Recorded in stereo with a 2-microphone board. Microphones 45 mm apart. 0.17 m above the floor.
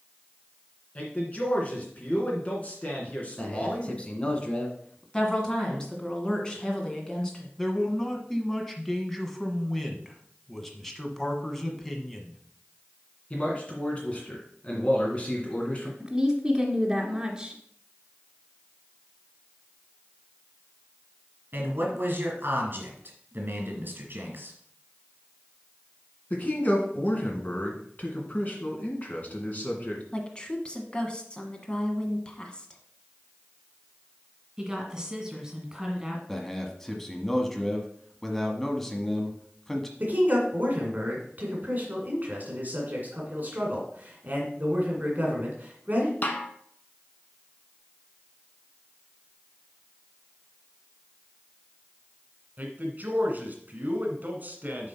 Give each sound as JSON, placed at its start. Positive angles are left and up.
{"t": 0.9, "sound": "a man speaking", "side_deg": 35, "distance_m": 2.5}
{"t": 3.4, "sound": "a man speaking", "side_deg": 30, "distance_m": 1.4}
{"t": 5.1, "sound": "a woman speaking", "side_deg": 20, "distance_m": 2.0}
{"t": 7.6, "sound": "a man speaking", "side_deg": 10, "distance_m": 1.2}
{"t": 13.3, "sound": "a man speaking", "side_deg": 30, "distance_m": 2.0}
{"t": 16.0, "sound": "a woman speaking", "side_deg": -10, "distance_m": 1.1}
{"t": 21.5, "sound": "a man speaking", "side_deg": -55, "distance_m": 2.5}
{"t": 26.3, "sound": "a man speaking", "side_deg": 40, "distance_m": 2.0}
{"t": 30.1, "sound": "a woman speaking", "side_deg": 25, "distance_m": 1.2}
{"t": 34.6, "sound": "a woman speaking", "side_deg": -15, "distance_m": 1.8}
{"t": 36.3, "sound": "a man speaking", "side_deg": 5, "distance_m": 1.1}
{"t": 40.0, "sound": "a man speaking", "side_deg": -40, "distance_m": 2.0}
{"t": 46.2, "sound": "a snare drum", "side_deg": 45, "distance_m": 1.1}
{"t": 52.6, "sound": "a man speaking", "side_deg": -45, "distance_m": 1.5}